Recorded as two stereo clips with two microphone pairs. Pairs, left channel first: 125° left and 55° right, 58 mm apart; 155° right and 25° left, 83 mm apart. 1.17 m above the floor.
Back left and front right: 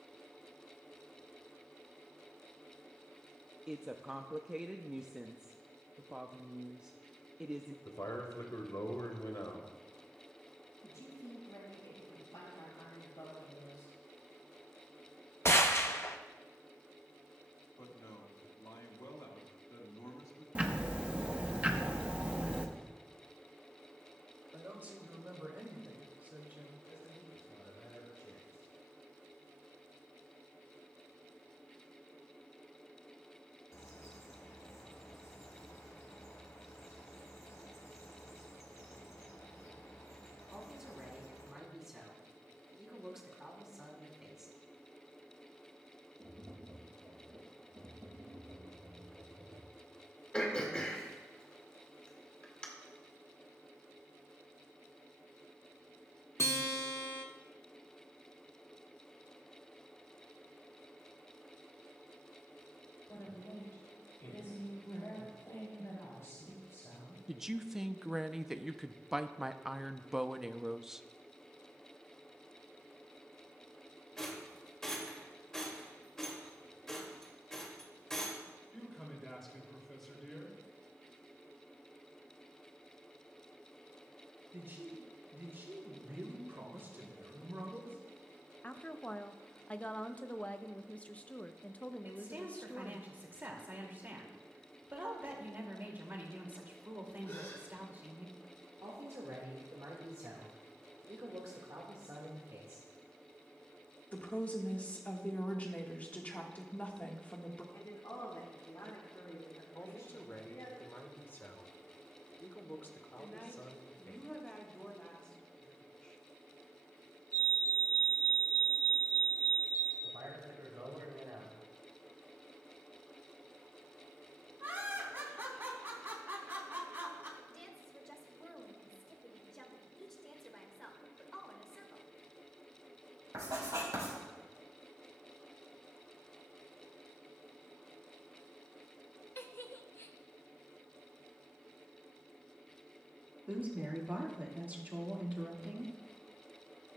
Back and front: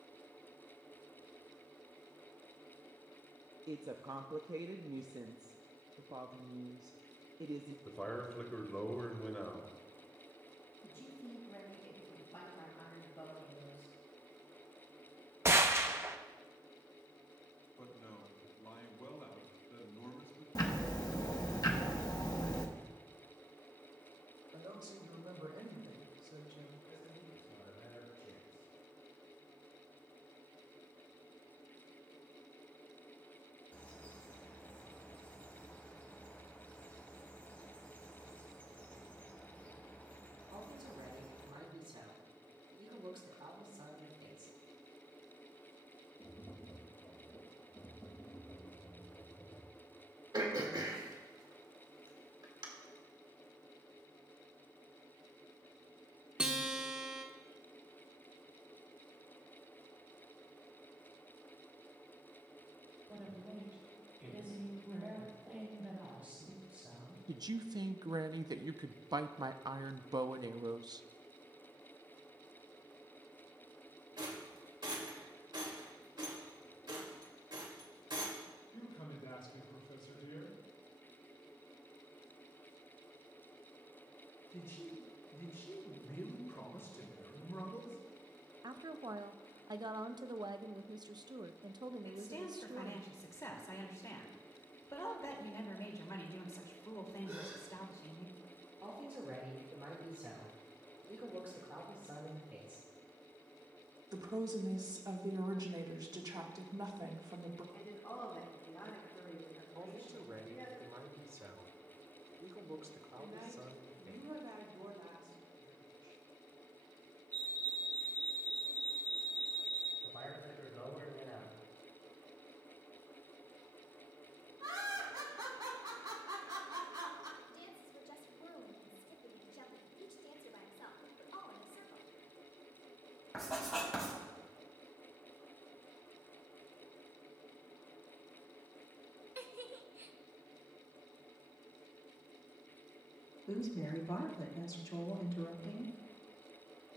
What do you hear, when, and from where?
3.7 s a woman speaking: 15° left, 0.5 m
7.8 s a man speaking: 125° left, 1.7 m
10.8 s a man speaking: 140° left, 5.5 m
15.4 s a gunshot: 80° left, 0.7 m
17.8 s a man speaking: 140° left, 1.6 m
20.6 s ticking: 115° right, 1.1 m
24.5 s a woman speaking: straight ahead, 2.5 m
26.9 s a man speaking: 160° left, 3.5 m
33.7 s a bird: 135° left, 2 m
40.5 s a man speaking: 25° left, 3 m
46.2 s tapping: 95° right, 4 m
50.3 s throat clearing: 50° left, 2.0 m
56.4 s a guitar: 100° left, 1.1 m
63.1 s a woman speaking: 90° left, 2.5 m
67.3 s a man speaking: 20° left, 0.5 m
74.2 s a rattle: 45° left, 2 m
78.7 s a man speaking: 150° right, 2.5 m
84.5 s a man speaking: 100° right, 3.5 m
88.6 s a woman speaking: 55° left, 0.6 m
92.0 s a woman speaking: 105° right, 2.5 m
97.2 s a gasp: 85° left, 3 m
98.8 s a man speaking: 40° right, 1.8 m
104.1 s a woman speaking: 60° left, 1.5 m
107.7 s a woman speaking: 140° left, 4 m
109.8 s a man speaking: 75° left, 1.2 m
113.2 s a woman speaking: 50° left, 2 m
117.3 s a fire alarm: 140° left, 1.8 m
120.0 s a man speaking: 90° right, 3 m
124.6 s laughter: 5° right, 3 m
127.5 s a woman speaking: 155° right, 1.7 m
133.3 s writing: 70° right, 4.5 m
139.3 s a giggle: 80° left, 0.6 m
143.5 s a woman speaking: 115° right, 1.9 m